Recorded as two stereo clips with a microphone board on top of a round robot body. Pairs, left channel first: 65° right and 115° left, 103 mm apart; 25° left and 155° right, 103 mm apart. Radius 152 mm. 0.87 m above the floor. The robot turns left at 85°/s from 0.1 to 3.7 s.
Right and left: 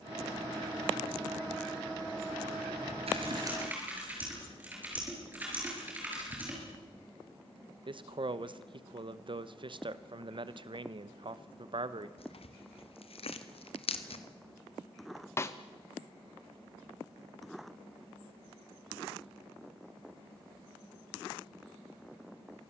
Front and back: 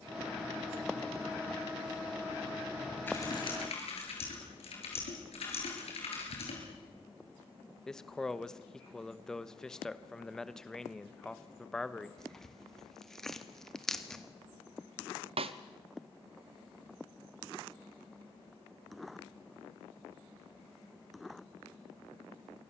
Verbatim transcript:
This coral was the equal of those fished from the Mediterranean off Barbary.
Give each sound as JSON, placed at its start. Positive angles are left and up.
{"t": 3.0, "sound": "typing on a keyboard", "azimuth_deg": 95, "distance_m": 7.0}
{"t": 7.9, "sound": "a man speaking", "azimuth_deg": 105, "distance_m": 1.3}
{"t": 12.2, "sound": "tearing paper", "azimuth_deg": -65, "distance_m": 1.9}
{"t": 15.4, "sound": "a snare drum", "azimuth_deg": -130, "distance_m": 0.5}